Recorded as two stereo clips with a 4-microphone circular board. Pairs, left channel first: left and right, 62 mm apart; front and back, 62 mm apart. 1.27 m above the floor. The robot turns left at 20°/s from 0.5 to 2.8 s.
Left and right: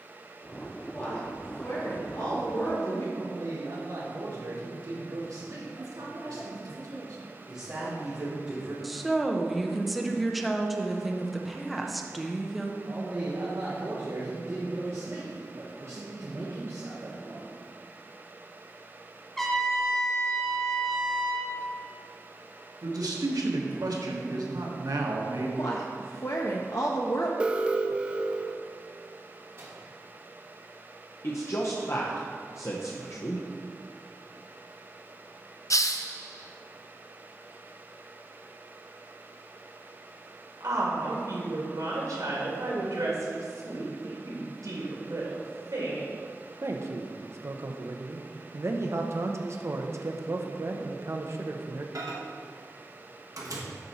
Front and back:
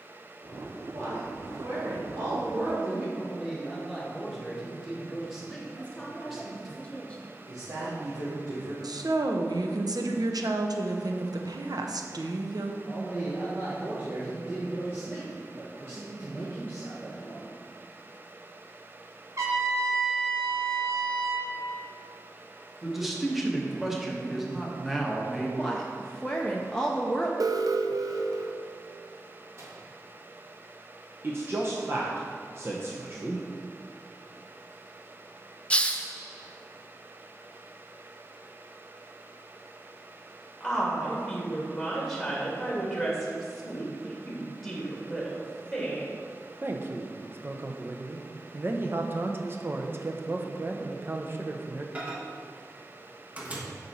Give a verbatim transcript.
Wow, where in all the world did we probably unlike horse racing didn't go to sleep? That's not interesting. Is that even different? So, you consider your childhood a thing of the past, do you, young? Only unlike horse racing didn't go to sleep, but listening to make himself. The distinction in question is not now, maybe. Why? Where in all the world? It's just that, said Symmetry. Ah, if you were my child, I would dress you sweetly, you dear little thing. Thank you, spoke Uncle Wiggily. And then he hopped on to the store to get the loaf of bread and a pound of sugar from their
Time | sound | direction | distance
0.9 | a woman speaking | 150° left | 3 m
3.1 | a man speaking | 95° right | 2 m
5.7 | a woman speaking | 75° right | 2.5 m
7.5 | a woman speaking | 165° right | 3 m
8.8 | a woman speaking | straight behind | 0.7 m
12.9 | a man speaking | 130° right | 1.5 m
19.4 | a trumpet | 170° left | 1.5 m
22.8 | a man speaking | 90° right | 1.3 m
25.6 | a woman speaking | 80° left | 0.6 m
27.4 | an alarm | 160° right | 0.5 m
29.6 | a microwave | 135° right | 1.7 m
31.2 | a man speaking | 130° left | 0.8 m
35.7 | a hiss | 70° left | 0.5 m
40.6 | a woman speaking | 90° right | 2.5 m
46.6 | a man speaking | 125° right | 0.7 m
52.0 | a microwave | 110° right | 1.1 m